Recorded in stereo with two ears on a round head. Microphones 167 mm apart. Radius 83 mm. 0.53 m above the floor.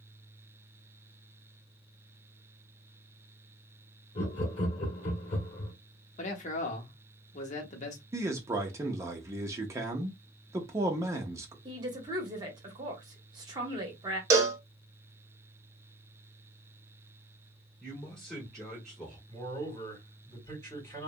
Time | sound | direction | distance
4.2 | laughter | 35° left (ahead or behind) | 1.0 m
6.2 | a man speaking | 40° left (ahead or behind) | 0.9 m
8.1 | a man speaking | 15° right (ahead or behind) | 0.6 m
11.7 | a woman speaking | 25° right (ahead or behind) | 1.2 m
14.3 | a cowbell | 15° right (ahead or behind) | 0.6 m
17.8 | a man speaking | 5° left (ahead or behind) | 1.6 m
19.3 | a man speaking | 20° left (ahead or behind) | 1.8 m